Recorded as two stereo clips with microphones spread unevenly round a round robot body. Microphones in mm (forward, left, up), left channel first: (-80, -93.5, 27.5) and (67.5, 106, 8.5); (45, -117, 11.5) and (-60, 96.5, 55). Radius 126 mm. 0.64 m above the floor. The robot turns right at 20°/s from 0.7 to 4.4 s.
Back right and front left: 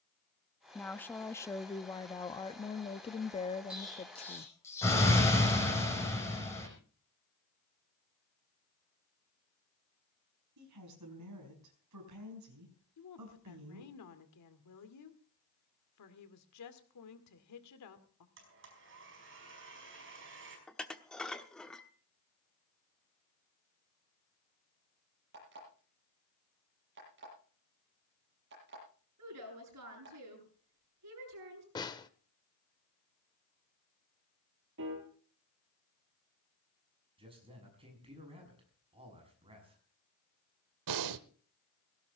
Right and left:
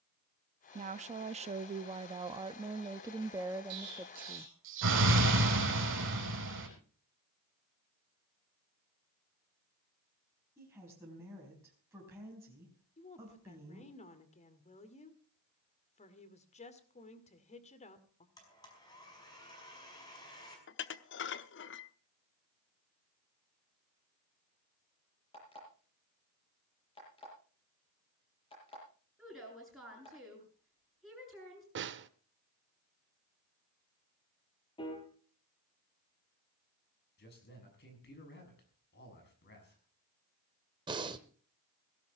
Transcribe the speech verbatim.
Now shall I show thee why thou art more naked and barer than the fig tree. He has the merit for Pansy. You won't put that rain on again, will you? For he was just going to hitch it up. Udo was gone too. He returned. Just then up came Peter Rabbit, all out of breath.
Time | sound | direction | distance
0.8 | a woman speaking | 150° left | 0.5 m
3.7 | an explosion | 140° left | 4.5 m
10.6 | a woman speaking | 35° left | 4.5 m
13.0 | a woman speaking | 120° right | 2 m
18.4 | a blender | 10° left | 5 m
20.7 | dishes clattering | 40° right | 1.0 m
25.3 | an alarm clock | 5° left | 8 m
29.2 | a woman speaking | 25° left | 8.5 m
31.8 | a snare drum | 160° left | 0.8 m
34.8 | a piano | 10° left | 3.5 m
37.2 | a man speaking | 15° right | 6.5 m
40.9 | breathing | 45° left | 0.9 m